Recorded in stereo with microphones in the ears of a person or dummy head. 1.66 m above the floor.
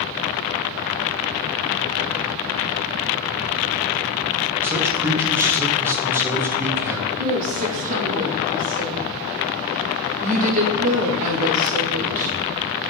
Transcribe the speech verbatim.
Such creatures, sickness and souls we can. Oh, six hundred, I say. You didn't know I was so rich.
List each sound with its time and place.
4.6 s a man speaking: 15° right (ahead or behind), 0.6 m
7.2 s a woman speaking: 40° right (ahead or behind), 0.8 m